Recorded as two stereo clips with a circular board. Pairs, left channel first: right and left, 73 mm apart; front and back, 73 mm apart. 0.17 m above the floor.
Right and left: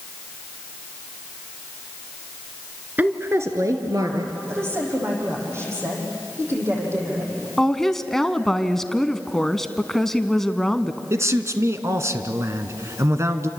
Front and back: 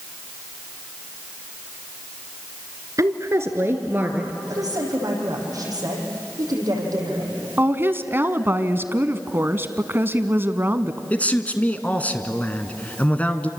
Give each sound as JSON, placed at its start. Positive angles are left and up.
{"t": 3.0, "sound": "a woman speaking", "azimuth_deg": 150, "distance_m": 2.0}
{"t": 4.5, "sound": "a woman speaking", "azimuth_deg": 145, "distance_m": 6.5}
{"t": 7.6, "sound": "a woman speaking", "azimuth_deg": -170, "distance_m": 1.1}
{"t": 11.1, "sound": "a man speaking", "azimuth_deg": 60, "distance_m": 1.5}